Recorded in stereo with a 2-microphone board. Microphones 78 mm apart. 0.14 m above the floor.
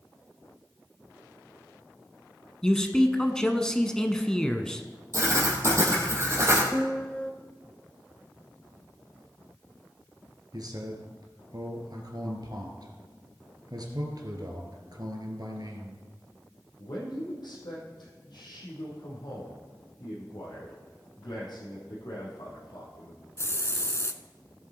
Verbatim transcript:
You speak of jealousies and fears. He said, "Oh, I call him Pont." I spoke to the dog, calling him by name. "When do you expect she will come home?" he inquired, glancing at the grandfather clock.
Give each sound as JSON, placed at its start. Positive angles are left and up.
{"t": 2.6, "sound": "a man speaking", "side_deg": 10, "distance_m": 1.0}
{"t": 5.1, "sound": "writing", "side_deg": -35, "distance_m": 3.0}
{"t": 6.7, "sound": "a piano", "side_deg": 15, "distance_m": 0.8}
{"t": 10.5, "sound": "a man speaking", "side_deg": -55, "distance_m": 2.5}
{"t": 16.8, "sound": "a man speaking", "side_deg": 65, "distance_m": 4.5}
{"t": 23.4, "sound": "a hiss", "side_deg": 40, "distance_m": 0.7}